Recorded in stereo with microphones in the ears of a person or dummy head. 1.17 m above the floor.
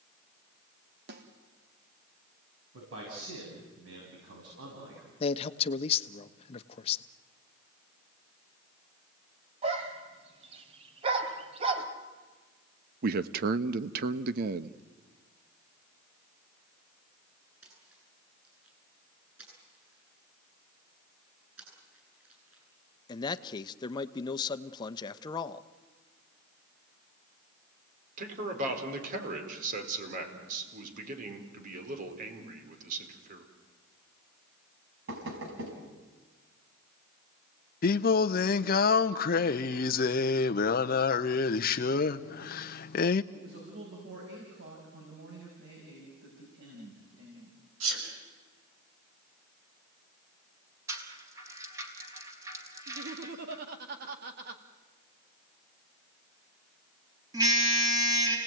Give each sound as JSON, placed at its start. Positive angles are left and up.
{"t": 1.1, "sound": "a snare drum", "side_deg": -60, "distance_m": 2.5}
{"t": 2.7, "sound": "a man speaking", "side_deg": -85, "distance_m": 7.5}
{"t": 5.2, "sound": "a man speaking", "side_deg": 35, "distance_m": 1.2}
{"t": 9.6, "sound": "a dog barking", "side_deg": -35, "distance_m": 2.5}
{"t": 13.0, "sound": "a man speaking", "side_deg": -55, "distance_m": 1.1}
{"t": 17.6, "sound": "a splash", "side_deg": -10, "distance_m": 10.0}
{"t": 23.1, "sound": "a man speaking", "side_deg": 25, "distance_m": 1.1}
{"t": 28.2, "sound": "a man speaking", "side_deg": -50, "distance_m": 4.5}
{"t": 35.1, "sound": "knocking", "side_deg": -75, "distance_m": 5.0}
{"t": 37.8, "sound": "singing", "side_deg": 45, "distance_m": 0.8}
{"t": 43.3, "sound": "a man speaking", "side_deg": -70, "distance_m": 6.0}
{"t": 47.8, "sound": "a sneeze", "side_deg": -85, "distance_m": 7.5}
{"t": 50.9, "sound": "a rattle", "side_deg": -15, "distance_m": 3.5}
{"t": 52.9, "sound": "laughter", "side_deg": -60, "distance_m": 2.5}
{"t": 57.3, "sound": "a car horn", "side_deg": -20, "distance_m": 5.0}